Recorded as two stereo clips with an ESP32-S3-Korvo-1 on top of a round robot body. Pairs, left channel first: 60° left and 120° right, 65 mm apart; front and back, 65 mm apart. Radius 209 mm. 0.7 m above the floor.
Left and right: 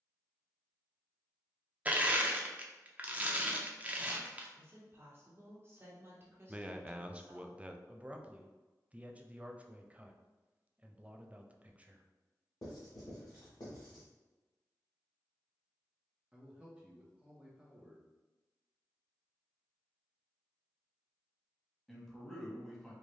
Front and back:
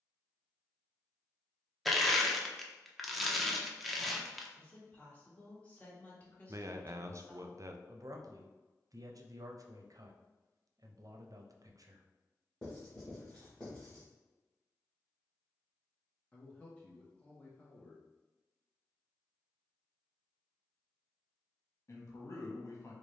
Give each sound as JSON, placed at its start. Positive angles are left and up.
{"t": 1.9, "sound": "crushing", "azimuth_deg": -90, "distance_m": 0.8}
{"t": 4.6, "sound": "a woman speaking", "azimuth_deg": -65, "distance_m": 1.3}
{"t": 6.5, "sound": "a man speaking", "azimuth_deg": 175, "distance_m": 0.5}
{"t": 7.9, "sound": "a man speaking", "azimuth_deg": 175, "distance_m": 0.6}
{"t": 12.6, "sound": "writing", "azimuth_deg": 80, "distance_m": 0.8}
{"t": 16.3, "sound": "a man speaking", "azimuth_deg": -55, "distance_m": 0.9}
{"t": 21.9, "sound": "a man speaking", "azimuth_deg": -25, "distance_m": 1.4}